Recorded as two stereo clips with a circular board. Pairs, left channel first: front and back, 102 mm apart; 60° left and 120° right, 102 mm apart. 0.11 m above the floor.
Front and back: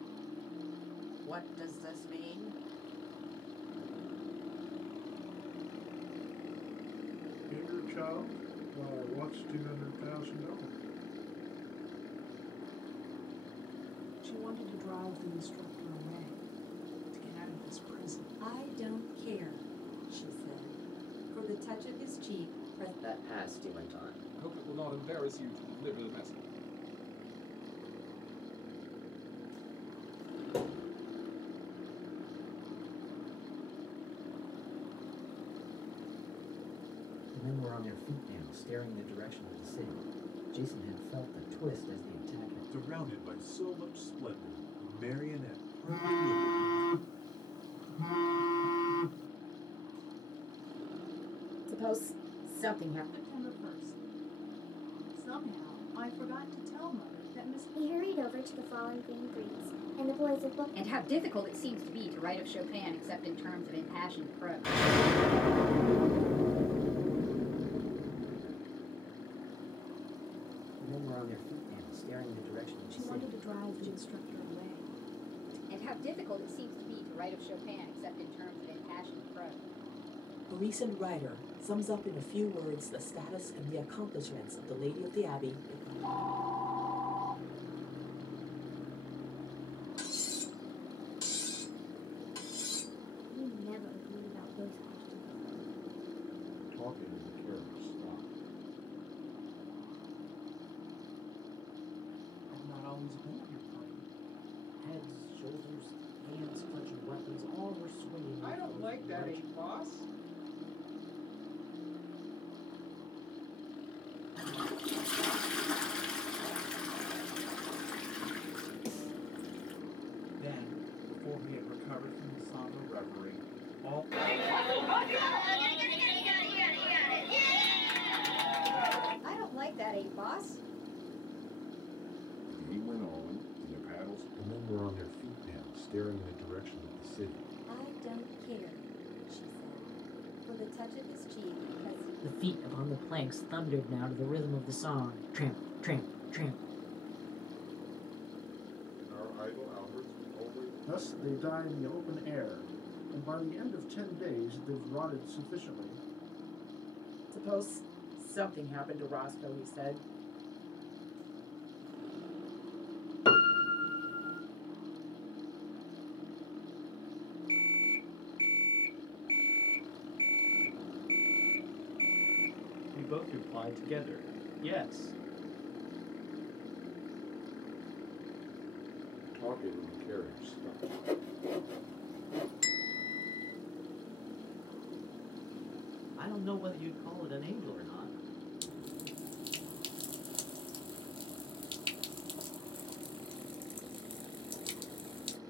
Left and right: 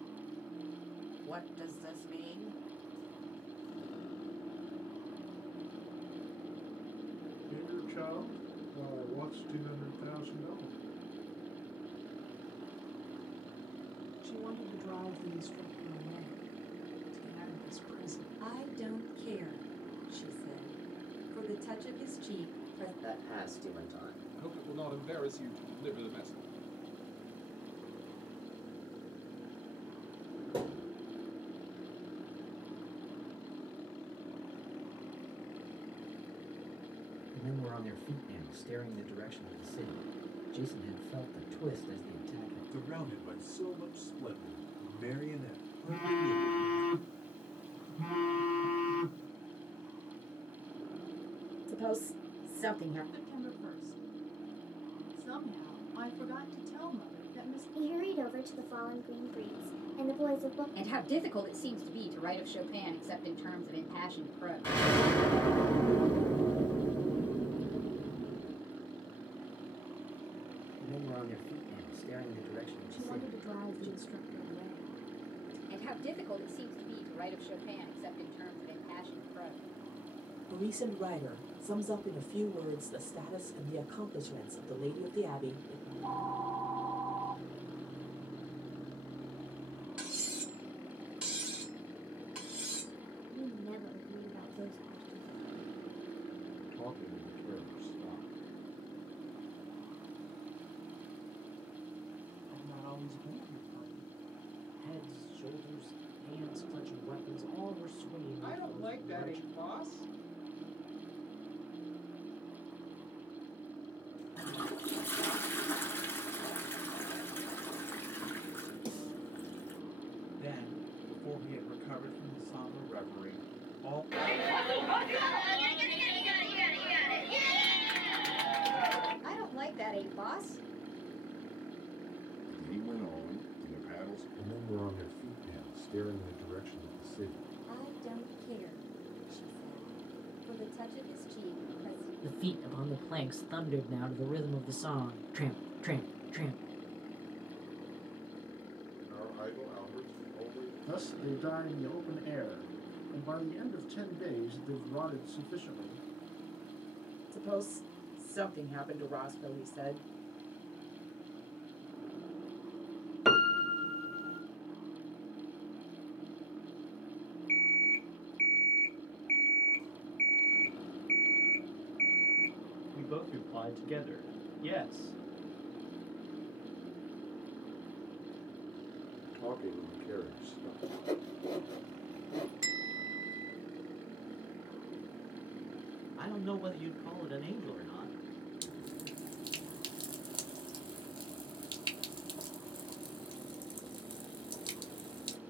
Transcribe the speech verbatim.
What does this mean? Your child uh, wants two hundred thousand dollars. She wanted to drive the instructor away to get out of this prison. I don't care, she said. For the touch of his cheek, pressed that passed, he went on. I hope it will not embarrass you to deliver the message. The men were on their feet now, staring in the direction of the city. Jason had felt the twist as they attacked. Surrounded by so much splendor, Marionette hardly looked. Suppose something happened. September first. Somehow, I forgot to tell Mother that Miss... He hurried over to the fallen green breeze, and the boys had booked... And how difficult it seems to be to write of Chopin except in terms of impassioned prose. On their feet now, staring in the direction of the city. She wanted to drive the instructor away. And how difficult it seems to be to write of Chopin except in terms of impassioned prose. A recent writer sums up in a few words the status and the accomplishments of the Lady of the Abbey. We never agree about those questions. Talking is a careless stop. Always been at your party. Heads, shoulders, hands clutching weapons, all were swinging. I don't like that, eh, boss? Then, before he had recovered from the somber reverie, all... I don't like that, eh, boss? He went on, and the paddles... The men were on their feet now, staring in the direction of the city. I don't care, she said. For the touch of his cheek, because... The feet upon the planks thundered now to the rhythm of the song. Tramp, tramp, tramp. And our idol Albert's over... Thus they died in the open air, and by the end of ten days they've rotted sufficiently. Suppose something happened to Roscoe, he said. Both replied together, yes. Talking in the carriage stopped. I don't know whether you'd call it an angel or not.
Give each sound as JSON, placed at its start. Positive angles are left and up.
{"t": 1.2, "sound": "a woman speaking", "azimuth_deg": -70, "distance_m": 1.2}
{"t": 7.5, "sound": "a man speaking", "azimuth_deg": 40, "distance_m": 1.8}
{"t": 14.2, "sound": "a woman speaking", "azimuth_deg": -85, "distance_m": 2.5}
{"t": 18.4, "sound": "a woman speaking", "azimuth_deg": -140, "distance_m": 1.7}
{"t": 23.0, "sound": "a man speaking", "azimuth_deg": -120, "distance_m": 1.4}
{"t": 24.4, "sound": "a man speaking", "azimuth_deg": 180, "distance_m": 1.5}
{"t": 30.5, "sound": "a thud", "azimuth_deg": -90, "distance_m": 1.4}
{"t": 37.3, "sound": "a man speaking", "azimuth_deg": -35, "distance_m": 1.7}
{"t": 42.7, "sound": "a man speaking", "azimuth_deg": 45, "distance_m": 1.1}
{"t": 45.9, "sound": "a phone buzzing", "azimuth_deg": -40, "distance_m": 1.2}
{"t": 51.7, "sound": "a woman speaking", "azimuth_deg": -165, "distance_m": 1.6}
{"t": 53.1, "sound": "a woman speaking", "azimuth_deg": -135, "distance_m": 1.9}
{"t": 57.8, "sound": "a woman speaking", "azimuth_deg": -135, "distance_m": 1.5}
{"t": 60.8, "sound": "a woman speaking", "azimuth_deg": 60, "distance_m": 1.6}
{"t": 64.6, "sound": "an explosion", "azimuth_deg": 85, "distance_m": 1.8}
{"t": 70.8, "sound": "a man speaking", "azimuth_deg": 5, "distance_m": 1.2}
{"t": 72.9, "sound": "a woman speaking", "azimuth_deg": -90, "distance_m": 1.6}
{"t": 75.7, "sound": "a woman speaking", "azimuth_deg": 10, "distance_m": 1.9}
{"t": 80.5, "sound": "a woman speaking", "azimuth_deg": -85, "distance_m": 1.8}
{"t": 85.9, "sound": "a phone ringing", "azimuth_deg": -155, "distance_m": 1.5}
{"t": 90.0, "sound": "cutlery clinking", "azimuth_deg": -40, "distance_m": 1.5}
{"t": 93.3, "sound": "a woman speaking", "azimuth_deg": -55, "distance_m": 1.1}
{"t": 96.6, "sound": "a man speaking", "azimuth_deg": -10, "distance_m": 1.9}
{"t": 102.5, "sound": "a woman speaking", "azimuth_deg": -85, "distance_m": 2.0}
{"t": 104.8, "sound": "a man speaking", "azimuth_deg": 165, "distance_m": 1.1}
{"t": 108.4, "sound": "a woman speaking", "azimuth_deg": 125, "distance_m": 1.7}
{"t": 114.4, "sound": "a toilet flushing", "azimuth_deg": 70, "distance_m": 0.6}
{"t": 118.8, "sound": "a snare drum", "azimuth_deg": -90, "distance_m": 1.5}
{"t": 120.4, "sound": "a woman speaking", "azimuth_deg": -5, "distance_m": 1.9}
{"t": 124.1, "sound": "a shout", "azimuth_deg": -45, "distance_m": 1.6}
{"t": 129.2, "sound": "a woman speaking", "azimuth_deg": -30, "distance_m": 1.5}
{"t": 132.5, "sound": "a man speaking", "azimuth_deg": 150, "distance_m": 1.3}
{"t": 134.4, "sound": "a man speaking", "azimuth_deg": -90, "distance_m": 1.9}
{"t": 137.7, "sound": "a woman speaking", "azimuth_deg": 0, "distance_m": 1.5}
{"t": 142.2, "sound": "a man speaking", "azimuth_deg": -70, "distance_m": 1.2}
{"t": 149.0, "sound": "a man speaking", "azimuth_deg": 45, "distance_m": 1.4}
{"t": 150.9, "sound": "a man speaking", "azimuth_deg": -30, "distance_m": 1.6}
{"t": 157.3, "sound": "a woman speaking", "azimuth_deg": -145, "distance_m": 1.2}
{"t": 163.2, "sound": "a piano", "azimuth_deg": -35, "distance_m": 0.5}
{"t": 167.5, "sound": "an alarm clock", "azimuth_deg": -10, "distance_m": 0.8}
{"t": 172.9, "sound": "a man speaking", "azimuth_deg": -85, "distance_m": 1.5}
{"t": 179.2, "sound": "a man speaking", "azimuth_deg": 60, "distance_m": 1.1}
{"t": 180.8, "sound": "sawing", "azimuth_deg": 55, "distance_m": 1.2}
{"t": 182.6, "sound": "a bell", "azimuth_deg": -90, "distance_m": 2.5}
{"t": 186.2, "sound": "a man speaking", "azimuth_deg": 160, "distance_m": 1.2}
{"t": 188.6, "sound": "dripping", "azimuth_deg": -155, "distance_m": 0.6}